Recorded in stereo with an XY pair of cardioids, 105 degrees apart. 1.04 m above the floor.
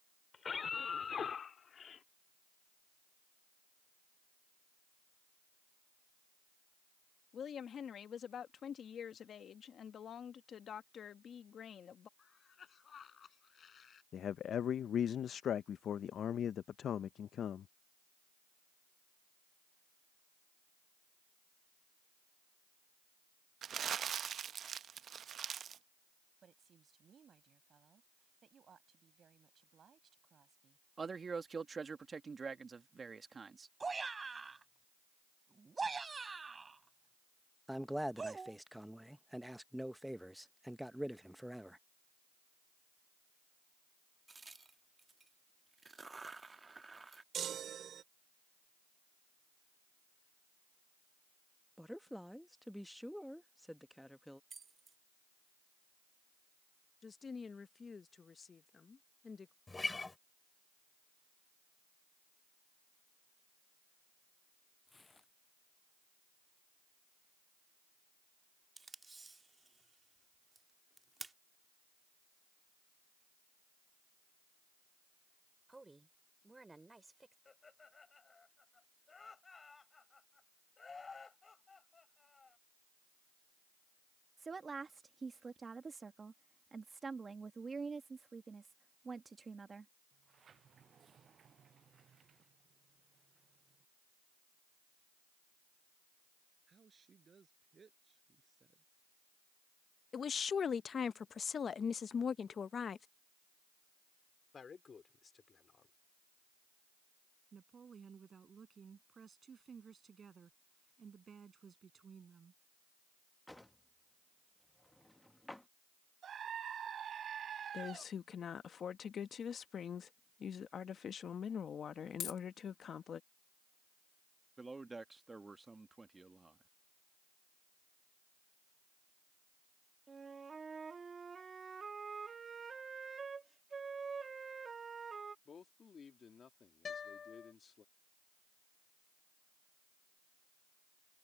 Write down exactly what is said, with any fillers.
William Henry was about twenty years of age and belonged to Doctor B. Grain of Boston. They have every reason to strike before the Army of the Potomac can come. But it seems to me, my dear fellow, that you ought to be very much obliged to Crosby. Other heroes killed treasure-protecting dragons of various kinds. I'm glad that I faced Conway and asked no favors and got rid of him forever. Butterflies, to be sure, said the caterpillar. Justinian refused to receive them and declared. Odie, we're in a nice fix. So at last he slipped out of the circle, and stumbling with weariness and sleepiness, went to Tree Mother. How she does pitch, he said. It was surely time for Priscilla and Missus Morgan to arrive. Very good, Mister Glenarm. Napoleon, without looking, pressed two fingers together, and the badge was between them. Those who cannot afford to go to the springs use artificial mineral water in order to accomplish. Below decks there were some twenty alive. Both believed in nothing as they did in sleep.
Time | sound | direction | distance
0.3 | a scream | 40° left | ?
7.3 | a woman speaking | 55° left | ?
12.2 | a cough | 45° left | ?
14.1 | a man speaking | 55° left | ?
23.6 | crumpling | 50° right | ?
26.4 | a woman speaking | 45° right | ?
31.0 | a man speaking | 30° right | ?
33.8 | a shout | 25° right | ?
37.7 | a man speaking | straight ahead | ?
44.3 | a crack | 20° right | ?
47.3 | a chime | 60° right | ?
51.8 | a woman speaking | straight ahead | ?
54.5 | keys jangling | 35° right | ?
57.0 | a woman speaking | 35° left | ?
59.7 | a guitar | 20° left | ?
64.9 | tearing paper | 20° left | ?
68.8 | tape being pulled | 20° right | ?
75.7 | a woman speaking | 15° right | ?
77.5 | laughter | 30° left | ?
84.4 | a woman speaking | 30° right | ?
90.1 | a sliding door | 45° right | ?
96.7 | a woman speaking | 35° right | ?
100.1 | a woman speaking | 45° left | ?
104.5 | a man speaking | 40° left | ?
107.5 | a woman speaking | 40° right | ?
113.5 | a drawer | 10° left | ?
116.2 | a scream | 50° right | ?
117.7 | a woman speaking | 50° left | ?
122.2 | a dropped coin | 70° left | ?
124.6 | a man speaking | 20° right | ?
130.1 | a flute | 35° right | ?
135.4 | a man speaking | 45° left | ?
136.8 | a guitar | 45° left | ?